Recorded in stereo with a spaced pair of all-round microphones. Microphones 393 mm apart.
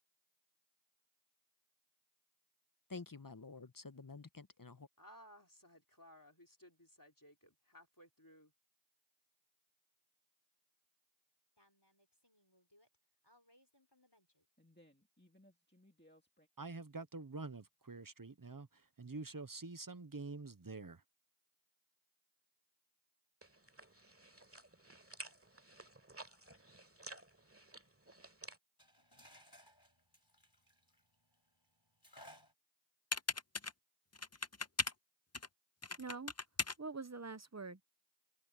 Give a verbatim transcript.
"Thank you, my lord," said the mendicant in a hoarse voice. "Ah," sighed Clara, who stood beside Jacob, halfway through. "Damn them if singing will do it. I'll raise them from the benches." And then, even as Jimmy Dale sprang, "I have got the run of Queer Street now, and you shall see some games there." No? What was the last word?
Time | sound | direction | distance
2.9 | a woman speaking | 55° left (ahead or behind) | ?
5.0 | a woman speaking | 55° left (ahead or behind) | ?
11.6 | a woman speaking | 90° left | ?
14.6 | a woman speaking | 25° left (ahead or behind) | ?
16.6 | a man speaking | 55° right (ahead or behind) | ?
23.4 | chewing | 35° right (ahead or behind) | ?
28.8 | cutlery clinking | 75° left (ahead or behind) | ?
33.1 | typing on a keyboard | 40° left (ahead or behind) | ?
36.0 | a woman speaking | 40° right (ahead or behind) | ?